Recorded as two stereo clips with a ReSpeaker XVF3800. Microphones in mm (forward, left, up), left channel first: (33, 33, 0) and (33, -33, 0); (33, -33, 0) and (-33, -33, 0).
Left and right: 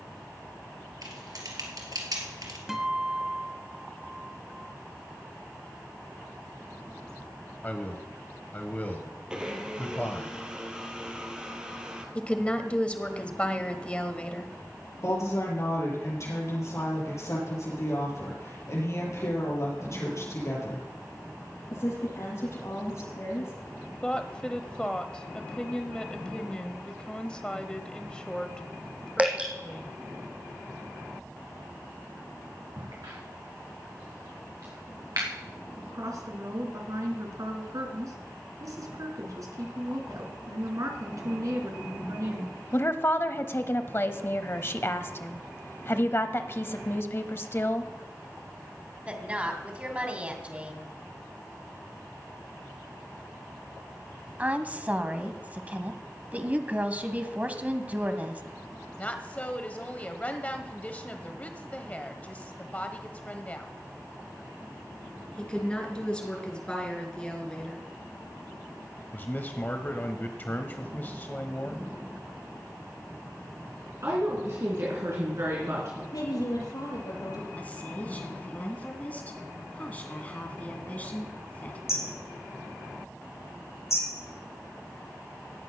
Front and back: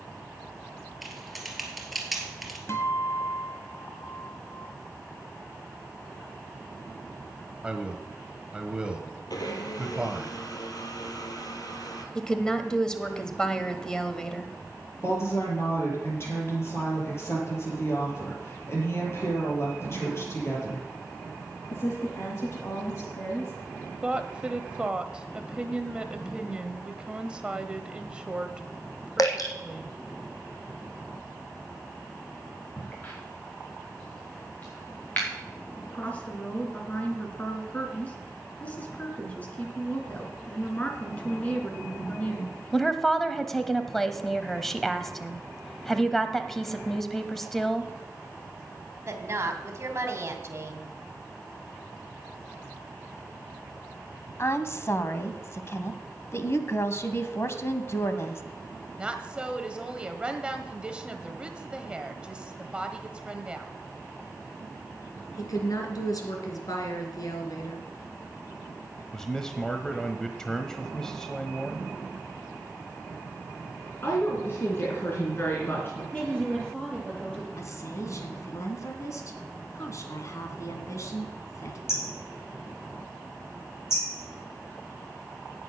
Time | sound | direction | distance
1.0 | typing on a keyboard | 90° right | 3 m
2.7 | a guitar | 10° right | 2 m
7.6 | a man speaking | 120° left | 1.4 m
9.3 | a blender | 15° right | 2.0 m
12.2 | a woman speaking | 60° left | 1.3 m
15.0 | a woman speaking | 50° left | 8 m
21.7 | a woman speaking | 45° left | 9.5 m
24.0 | a woman speaking | 140° left | 1.1 m
29.2 | dripping | 20° right | 2.5 m
32.8 | a crack | 65° right | 4.5 m
35.8 | a woman speaking | 65° right | 4 m
42.7 | a woman speaking | 85° left | 1.1 m
49.1 | a woman speaking | 150° right | 2.5 m
54.4 | a woman speaking | 30° right | 1.4 m
59.0 | a woman speaking | 125° left | 1.3 m
65.4 | a woman speaking | 15° left | 3.5 m
69.1 | a man speaking | 70° left | 1.0 m
74.0 | a woman speaking | 50° right | 3.5 m
76.1 | a woman speaking | 75° left | 6.5 m
77.6 | a woman speaking | 25° left | 2.5 m
81.9 | hammering | 45° left | 8 m